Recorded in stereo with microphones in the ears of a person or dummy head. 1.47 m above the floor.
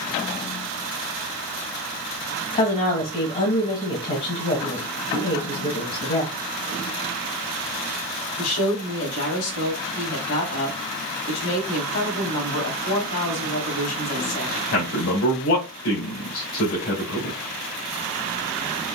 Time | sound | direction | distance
2.5 | a woman speaking | 40° left (ahead or behind) | 1.4 m
8.4 | a woman speaking | 80° left | 3 m
14.7 | a man speaking | 75° left (ahead or behind) | 2 m